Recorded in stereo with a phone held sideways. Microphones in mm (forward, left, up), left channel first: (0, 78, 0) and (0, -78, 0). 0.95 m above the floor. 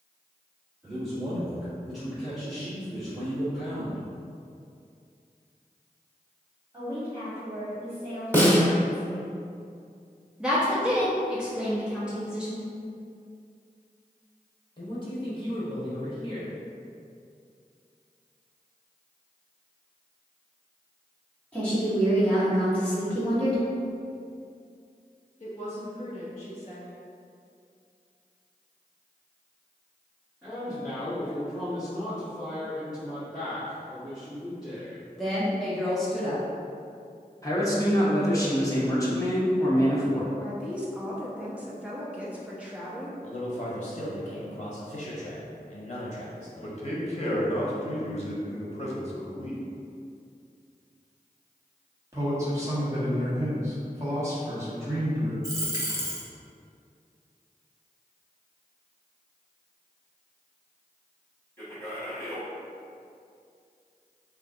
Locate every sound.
0.8 s a man speaking: centre (ahead or behind), 1.6 m
6.7 s a woman speaking: 15° right (ahead or behind), 1.9 m
8.3 s a snare drum: 15° left (ahead or behind), 0.8 m
10.4 s a woman speaking: 5° right (ahead or behind), 0.9 m
14.8 s a man speaking: 30° left (ahead or behind), 1.1 m
21.5 s a woman speaking: 10° left (ahead or behind), 1.7 m
25.4 s a woman speaking: 50° left (ahead or behind), 1.4 m
30.4 s a man speaking: 5° right (ahead or behind), 1.8 m
35.2 s a woman speaking: centre (ahead or behind), 1.2 m
37.4 s a man speaking: 20° left (ahead or behind), 0.8 m
40.4 s a woman speaking: 10° right (ahead or behind), 0.8 m
43.2 s a man speaking: 45° left (ahead or behind), 0.6 m
46.6 s a man speaking: 45° left (ahead or behind), 0.8 m
52.1 s a man speaking: 20° right (ahead or behind), 0.9 m
55.4 s a dropped coin: 20° right (ahead or behind), 0.9 m
61.6 s a man speaking: 15° left (ahead or behind), 1.6 m